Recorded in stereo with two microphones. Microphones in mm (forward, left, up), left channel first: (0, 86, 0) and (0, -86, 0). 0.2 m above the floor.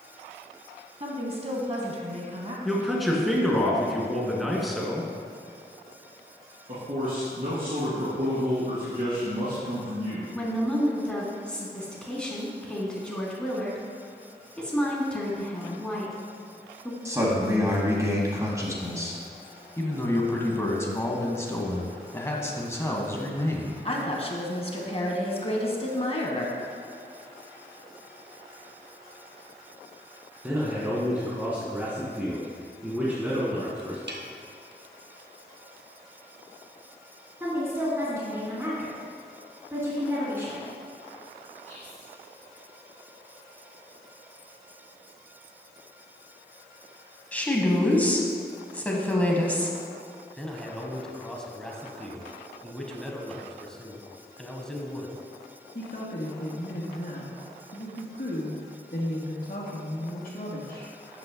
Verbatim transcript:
Something still pleasanter may come out. You'll cut your finger off if you hold the knife so. Of course, no sort of proposal or suggestion must come from you. When the moment of sophistication came to George Willard, his mind turned ahead white. Suddenly I regained consciousness. Even though your pretty birds have all been stolen, the hats themselves remain. I thought she was Mister Paraday's greatest admirer. Then I had only to cross the grassy field, in which meadowlarks were. Something still pleasant to me come after, but you can never be sure. She does, said Philetus. Then I had only to cross a grassy field, in which meadowlarks were singing, and I was in the wood. He confidently admitted now, you could prove that he had been talking much rubbish.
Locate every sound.
1.0 s a woman speaking: 40° right (ahead or behind), 1.2 m
2.6 s a man speaking: centre (ahead or behind), 1.9 m
6.7 s a man speaking: 55° right (ahead or behind), 2 m
10.3 s a woman speaking: 5° left (ahead or behind), 2 m
17.1 s a man speaking: 20° right (ahead or behind), 1.5 m
19.8 s a man speaking: 15° left (ahead or behind), 1.3 m
23.9 s a woman speaking: 35° left (ahead or behind), 1.4 m
30.4 s a man speaking: 10° right (ahead or behind), 1.5 m
34.1 s a snare drum: 75° right (ahead or behind), 1.2 m
37.4 s a woman speaking: 15° right (ahead or behind), 2.5 m
41.6 s whispering: 45° left (ahead or behind), 2 m
47.3 s a woman speaking: 10° left (ahead or behind), 1.1 m
50.4 s a man speaking: 5° left (ahead or behind), 1.0 m
55.8 s a woman speaking: 55° left (ahead or behind), 2.5 m